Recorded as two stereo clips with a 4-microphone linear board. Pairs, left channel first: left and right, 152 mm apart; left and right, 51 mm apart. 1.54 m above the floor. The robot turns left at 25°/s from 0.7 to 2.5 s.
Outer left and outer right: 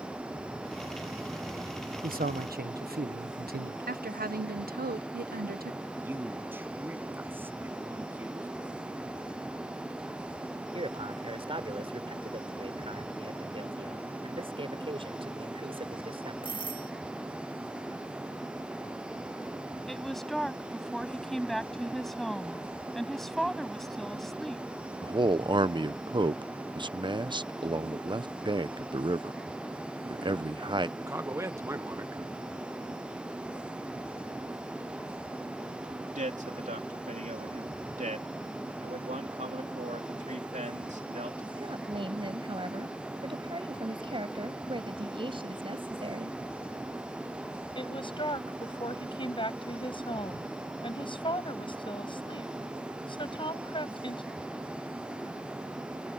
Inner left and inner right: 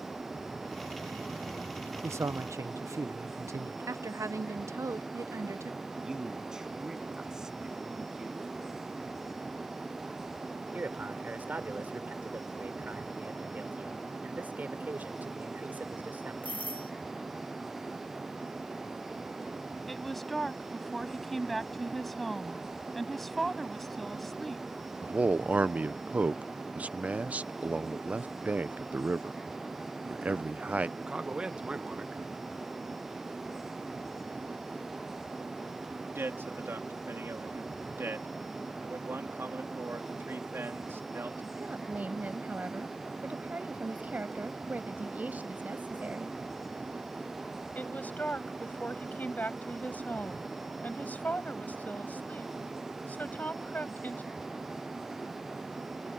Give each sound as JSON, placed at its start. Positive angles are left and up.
{"t": 2.0, "sound": "a man speaking", "side_deg": -65}
{"t": 3.9, "sound": "a woman speaking", "side_deg": -75}
{"t": 5.9, "sound": "a man speaking", "side_deg": -15}
{"t": 10.7, "sound": "a man speaking", "side_deg": -35}
{"t": 16.4, "sound": "a doorbell", "side_deg": 30}
{"t": 19.9, "sound": "a woman speaking", "side_deg": 0}
{"t": 25.0, "sound": "a man speaking", "side_deg": -30}
{"t": 31.0, "sound": "a man speaking", "side_deg": -15}
{"t": 36.1, "sound": "a man speaking", "side_deg": -55}
{"t": 41.5, "sound": "a woman speaking", "side_deg": -35}
{"t": 47.8, "sound": "a woman speaking", "side_deg": 30}